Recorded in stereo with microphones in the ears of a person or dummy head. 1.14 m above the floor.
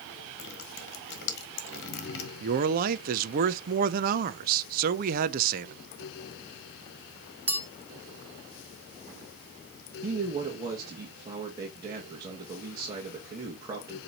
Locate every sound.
0.4 s dripping: 55° left (ahead or behind), 1.4 m
2.4 s a man speaking: 45° right (ahead or behind), 0.5 m
7.5 s a bell: 5° right (ahead or behind), 0.5 m
10.0 s a man speaking: 25° right (ahead or behind), 1.6 m